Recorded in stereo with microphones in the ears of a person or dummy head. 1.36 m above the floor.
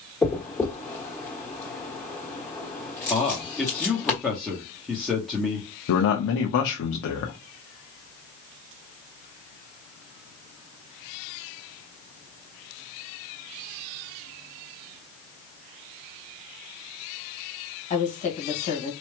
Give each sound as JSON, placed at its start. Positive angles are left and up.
{"t": 0.2, "sound": "a dropped coin", "side_deg": 10, "distance_m": 1.4}
{"t": 3.1, "sound": "a man speaking", "side_deg": 0, "distance_m": 1.0}
{"t": 5.9, "sound": "a man speaking", "side_deg": 70, "distance_m": 1.0}
{"t": 17.9, "sound": "a woman speaking", "side_deg": 40, "distance_m": 2.0}